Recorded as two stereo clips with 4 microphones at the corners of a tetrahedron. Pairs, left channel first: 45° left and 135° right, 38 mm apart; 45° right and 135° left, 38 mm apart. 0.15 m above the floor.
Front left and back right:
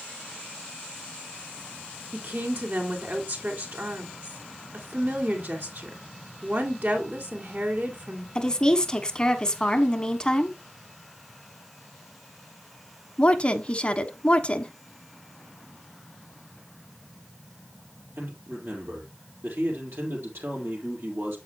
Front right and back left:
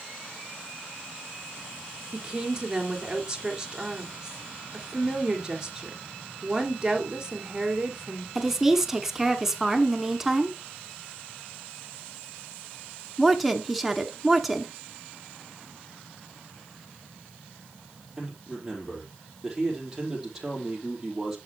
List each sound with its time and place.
2.1 s a woman speaking: 155° right, 2.5 m
8.3 s a woman speaking: 75° left, 1.1 m
13.2 s a woman speaking: 50° left, 1.1 m
18.2 s a man speaking: 145° right, 4 m